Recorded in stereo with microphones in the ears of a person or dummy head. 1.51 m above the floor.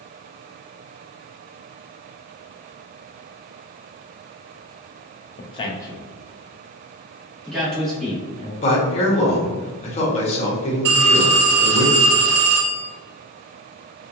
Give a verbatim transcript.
Thank you. He got to his feet. But ere long, I felt myself getting paler and weaker.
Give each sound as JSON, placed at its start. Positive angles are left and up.
{"t": 5.4, "sound": "a man speaking", "side_deg": 30, "distance_m": 0.6}
{"t": 8.6, "sound": "a man speaking", "side_deg": 30, "distance_m": 1.2}
{"t": 10.8, "sound": "a phone ringing", "side_deg": -40, "distance_m": 0.9}